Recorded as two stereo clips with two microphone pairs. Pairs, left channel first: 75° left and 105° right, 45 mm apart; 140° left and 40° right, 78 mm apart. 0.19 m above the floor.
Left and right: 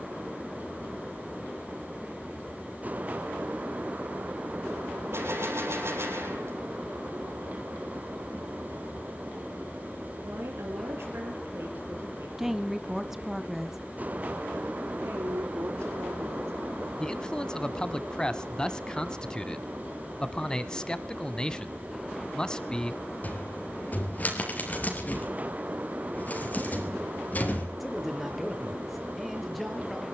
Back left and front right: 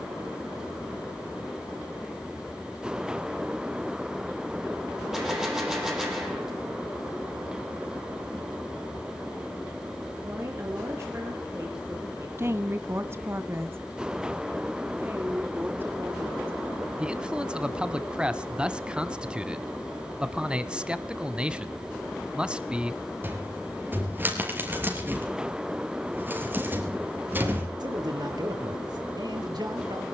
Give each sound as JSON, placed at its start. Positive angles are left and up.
{"t": 5.1, "sound": "a gunshot", "azimuth_deg": -120, "distance_m": 5.0}
{"t": 10.2, "sound": "a woman speaking", "azimuth_deg": -90, "distance_m": 5.0}
{"t": 12.4, "sound": "a woman speaking", "azimuth_deg": -30, "distance_m": 1.1}
{"t": 15.0, "sound": "a woman speaking", "azimuth_deg": -100, "distance_m": 9.0}
{"t": 17.0, "sound": "a man speaking", "azimuth_deg": 20, "distance_m": 1.0}
{"t": 23.2, "sound": "a cupboard door", "azimuth_deg": 25, "distance_m": 4.5}
{"t": 27.8, "sound": "a man speaking", "azimuth_deg": -15, "distance_m": 4.0}